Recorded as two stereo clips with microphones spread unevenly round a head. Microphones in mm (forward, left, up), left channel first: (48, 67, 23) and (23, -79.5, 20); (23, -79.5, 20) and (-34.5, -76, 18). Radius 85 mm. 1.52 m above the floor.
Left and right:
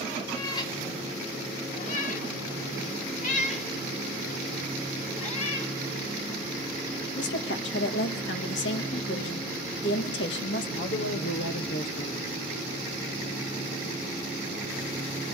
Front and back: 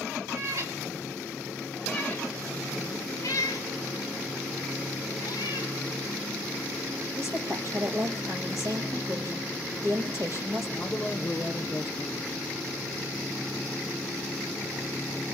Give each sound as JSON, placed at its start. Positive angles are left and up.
{"t": 0.3, "sound": "a cat meowing", "azimuth_deg": 150, "distance_m": 1.5}
{"t": 7.2, "sound": "a woman speaking", "azimuth_deg": 105, "distance_m": 1.8}
{"t": 10.8, "sound": "a man speaking", "azimuth_deg": 75, "distance_m": 1.2}